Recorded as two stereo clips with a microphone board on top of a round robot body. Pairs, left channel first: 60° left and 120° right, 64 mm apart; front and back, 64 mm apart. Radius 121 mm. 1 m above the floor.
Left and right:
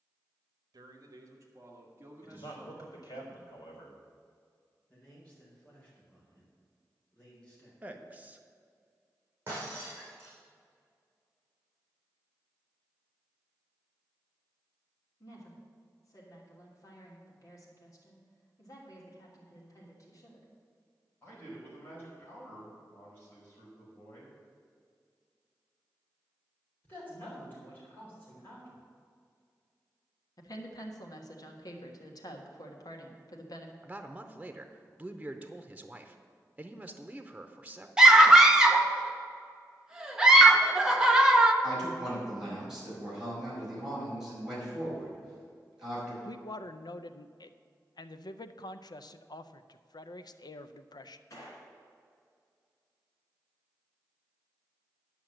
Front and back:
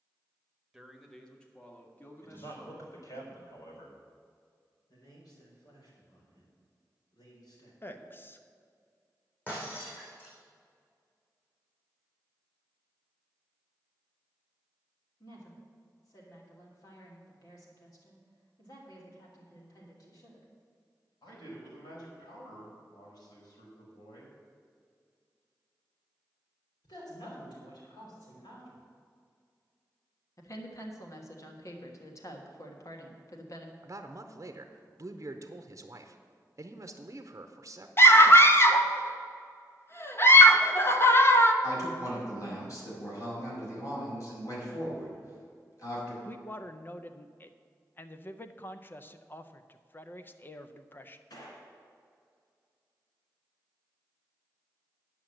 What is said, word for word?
He does not look at the cabinet, however. X. I did it with a magic powder, modestly asserted the boy. I pinned a pencil message on paper to the tub before departing for the benefit. About a month later, Bluebeard told his wife that he must leave her for several. I took one of the lamps that were hung under the awnings and went forward. After Sweetwater noted it and the vivid contrast it offered to Frederick's air of depression.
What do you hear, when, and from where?
0.7 s a man speaking: 95° right, 1.3 m; by 3.2 s 45° right, 2 m
2.2 s a man speaking: 30° left, 4 m
4.9 s a man speaking: 10° right, 5 m
7.8 s a man speaking: 55° right, 1.1 m
9.5 s breaking glass: 60° right, 5 m
15.2 s a woman speaking: 25° left, 3 m
21.2 s a man speaking: straight ahead, 4.5 m
26.8 s a woman speaking: straight ahead, 5 m
30.4 s a woman speaking: 40° left, 1.4 m
33.8 s a man speaking: 175° left, 0.9 m
38.0 s a scream: 40° right, 1.3 m
41.6 s a man speaking: 35° right, 5 m
46.2 s a man speaking: 60° left, 0.5 m
51.3 s a gunshot: 20° left, 3 m